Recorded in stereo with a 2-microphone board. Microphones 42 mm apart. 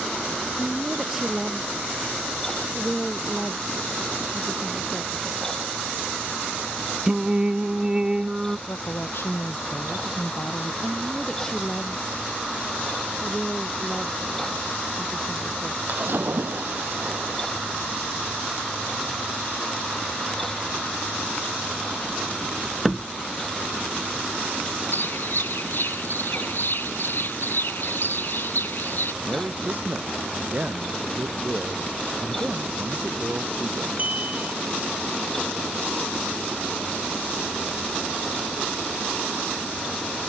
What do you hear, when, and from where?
0.6 s a woman speaking: 5° right (ahead or behind)
7.1 s singing: 15° right (ahead or behind)
8.7 s a woman speaking: 65° left (ahead or behind)
10.8 s a woman speaking: 10° left (ahead or behind)
15.9 s a splash: 50° right (ahead or behind)
22.9 s a door slam: 5° left (ahead or behind)
24.9 s a bird: 55° left (ahead or behind)
29.2 s a man speaking: 35° right (ahead or behind)
34.0 s a clink: 35° right (ahead or behind)